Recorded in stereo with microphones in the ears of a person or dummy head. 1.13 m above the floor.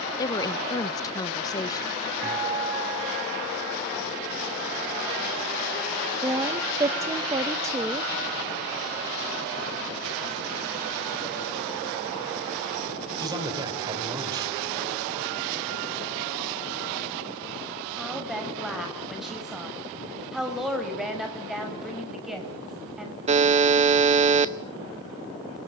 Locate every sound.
0.2 s a woman speaking: 20° left (ahead or behind), 0.9 m
2.2 s a guitar: 20° right (ahead or behind), 7 m
6.2 s a woman speaking: 20° right (ahead or behind), 1.1 m
13.2 s a man speaking: 20° right (ahead or behind), 5 m
18.0 s a woman speaking: centre (ahead or behind), 6 m
23.3 s a buzzer: 30° right (ahead or behind), 0.8 m